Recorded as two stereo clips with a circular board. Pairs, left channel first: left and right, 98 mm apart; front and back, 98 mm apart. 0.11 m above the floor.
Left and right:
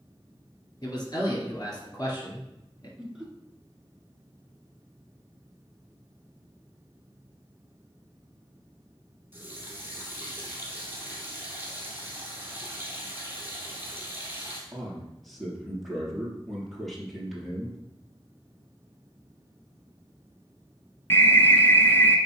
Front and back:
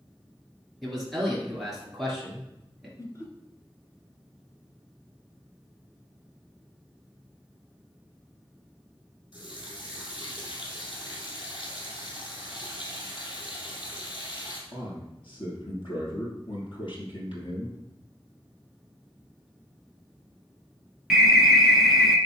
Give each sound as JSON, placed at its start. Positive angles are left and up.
{"t": 0.8, "sound": "a man speaking", "azimuth_deg": 90, "distance_m": 2.0}
{"t": 3.0, "sound": "laughter", "azimuth_deg": -15, "distance_m": 1.6}
{"t": 9.3, "sound": "a running tap", "azimuth_deg": -25, "distance_m": 1.8}
{"t": 14.7, "sound": "a man speaking", "azimuth_deg": 0, "distance_m": 3.0}
{"t": 21.1, "sound": "an alarm", "azimuth_deg": 100, "distance_m": 0.8}